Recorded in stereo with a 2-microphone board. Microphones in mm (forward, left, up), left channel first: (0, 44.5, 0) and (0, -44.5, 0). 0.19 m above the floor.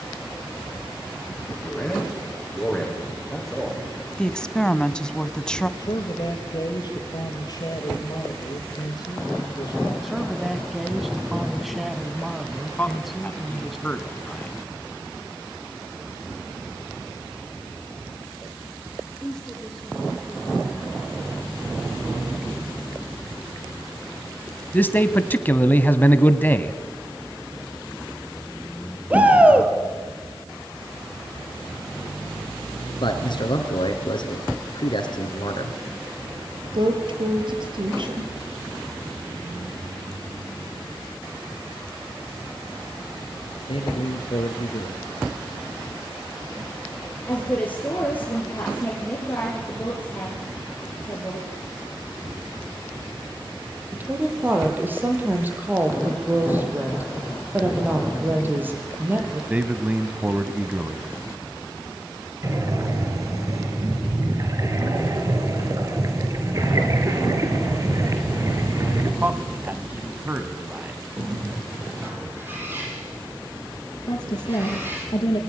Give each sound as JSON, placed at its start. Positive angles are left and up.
{"t": 1.5, "sound": "a man speaking", "side_deg": 5, "distance_m": 9.5}
{"t": 4.2, "sound": "a woman speaking", "side_deg": 10, "distance_m": 1.1}
{"t": 5.8, "sound": "a man speaking", "side_deg": 45, "distance_m": 5.0}
{"t": 10.0, "sound": "a man speaking", "side_deg": 0, "distance_m": 1.6}
{"t": 12.8, "sound": "a man speaking", "side_deg": 20, "distance_m": 1.5}
{"t": 19.2, "sound": "a woman speaking", "side_deg": 5, "distance_m": 6.0}
{"t": 24.7, "sound": "a man speaking", "side_deg": 20, "distance_m": 1.0}
{"t": 29.1, "sound": "a shout", "side_deg": -15, "distance_m": 3.5}
{"t": 33.0, "sound": "a man speaking", "side_deg": 55, "distance_m": 3.5}
{"t": 36.7, "sound": "a woman speaking", "side_deg": -60, "distance_m": 4.5}
{"t": 43.7, "sound": "a man speaking", "side_deg": 60, "distance_m": 3.0}
{"t": 47.3, "sound": "a woman speaking", "side_deg": 20, "distance_m": 4.5}
{"t": 53.9, "sound": "a woman speaking", "side_deg": -20, "distance_m": 4.5}
{"t": 59.5, "sound": "a man speaking", "side_deg": -15, "distance_m": 1.1}
{"t": 62.4, "sound": "breathing", "side_deg": -35, "distance_m": 3.0}
{"t": 69.2, "sound": "a man speaking", "side_deg": -20, "distance_m": 1.4}
{"t": 71.2, "sound": "a bird", "side_deg": -25, "distance_m": 8.0}
{"t": 74.1, "sound": "a woman speaking", "side_deg": 45, "distance_m": 5.0}